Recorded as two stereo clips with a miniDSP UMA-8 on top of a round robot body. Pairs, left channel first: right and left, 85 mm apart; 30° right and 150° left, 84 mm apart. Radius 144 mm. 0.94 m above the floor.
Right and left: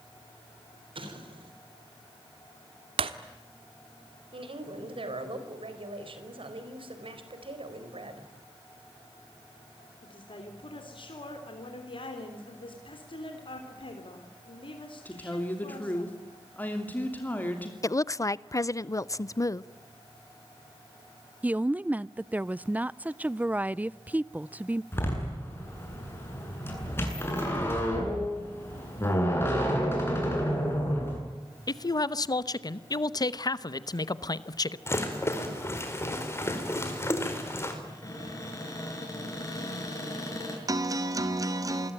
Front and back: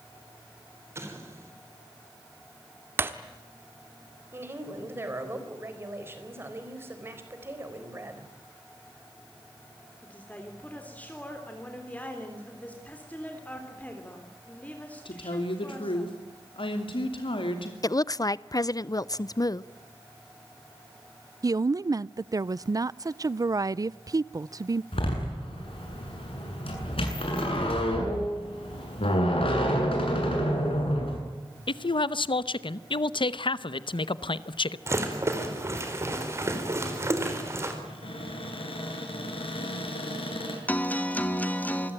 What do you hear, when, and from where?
0.9 s an explosion: 90° left, 4.5 m
3.0 s breaking glass: 85° left, 1.0 m
4.3 s a woman speaking: 85° left, 4 m
10.0 s a woman speaking: 100° right, 3.5 m
15.1 s a woman speaking: 20° right, 3 m
17.8 s a woman speaking: 55° right, 0.8 m
21.4 s a woman speaking: 150° left, 0.5 m
24.9 s a door slam: 25° right, 8.5 m
31.7 s a man speaking: 50° right, 1.0 m
34.9 s a rattle: 150° right, 4.5 m
37.8 s a cupboard door: 40° right, 6.5 m
40.7 s a guitar: 45° left, 2 m